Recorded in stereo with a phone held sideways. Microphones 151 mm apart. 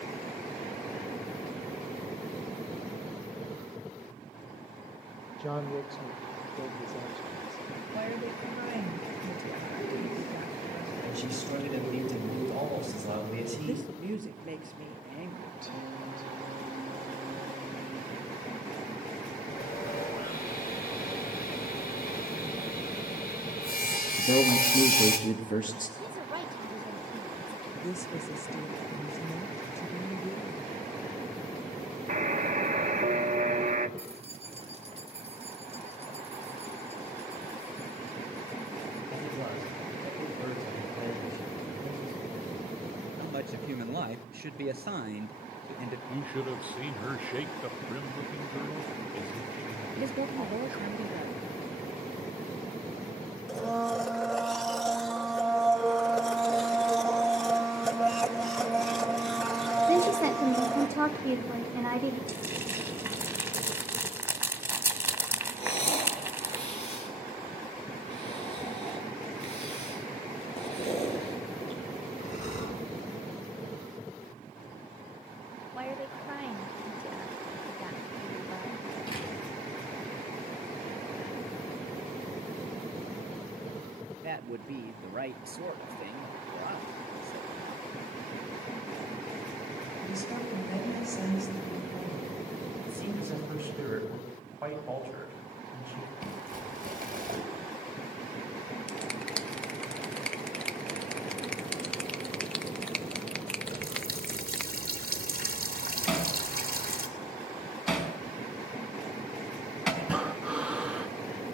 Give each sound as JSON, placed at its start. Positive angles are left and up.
{"t": 5.4, "sound": "a man speaking", "side_deg": 0, "distance_m": 1.2}
{"t": 7.9, "sound": "a woman speaking", "side_deg": -75, "distance_m": 1.3}
{"t": 9.7, "sound": "a woman speaking", "side_deg": 75, "distance_m": 7.0}
{"t": 11.0, "sound": "a man speaking", "side_deg": -50, "distance_m": 7.0}
{"t": 13.7, "sound": "a woman speaking", "side_deg": -55, "distance_m": 2.5}
{"t": 15.6, "sound": "singing", "side_deg": -60, "distance_m": 2.5}
{"t": 19.5, "sound": "sawing", "side_deg": 70, "distance_m": 5.5}
{"t": 24.2, "sound": "a man speaking", "side_deg": 60, "distance_m": 2.5}
{"t": 26.0, "sound": "a woman speaking", "side_deg": -30, "distance_m": 1.6}
{"t": 27.8, "sound": "a woman speaking", "side_deg": 20, "distance_m": 0.9}
{"t": 32.1, "sound": "a buzzer", "side_deg": -55, "distance_m": 1.5}
{"t": 34.0, "sound": "keys jangling", "side_deg": -40, "distance_m": 1.9}
{"t": 39.1, "sound": "a man speaking", "side_deg": -25, "distance_m": 9.5}
{"t": 43.2, "sound": "a man speaking", "side_deg": -85, "distance_m": 1.0}
{"t": 46.1, "sound": "a man speaking", "side_deg": -10, "distance_m": 0.9}
{"t": 50.0, "sound": "a woman speaking", "side_deg": -70, "distance_m": 0.5}
{"t": 53.5, "sound": "a blender", "side_deg": 0, "distance_m": 1.5}
{"t": 59.9, "sound": "a woman speaking", "side_deg": -15, "distance_m": 3.0}
{"t": 62.3, "sound": "frying", "side_deg": -15, "distance_m": 2.0}
{"t": 65.6, "sound": "breathing", "side_deg": 40, "distance_m": 8.0}
{"t": 72.2, "sound": "breathing", "side_deg": 50, "distance_m": 9.0}
{"t": 75.8, "sound": "a woman speaking", "side_deg": -10, "distance_m": 1.0}
{"t": 79.1, "sound": "a door slam", "side_deg": 30, "distance_m": 9.5}
{"t": 84.2, "sound": "a man speaking", "side_deg": -80, "distance_m": 0.8}
{"t": 90.0, "sound": "a woman speaking", "side_deg": 20, "distance_m": 9.0}
{"t": 92.9, "sound": "a man speaking", "side_deg": -15, "distance_m": 7.5}
{"t": 96.2, "sound": "crumpling", "side_deg": -65, "distance_m": 7.0}
{"t": 98.9, "sound": "a finger snap", "side_deg": 5, "distance_m": 1.1}
{"t": 103.6, "sound": "a running tap", "side_deg": -75, "distance_m": 3.0}
{"t": 106.1, "sound": "hammering", "side_deg": 0, "distance_m": 5.0}
{"t": 110.0, "sound": "breathing", "side_deg": -5, "distance_m": 1.0}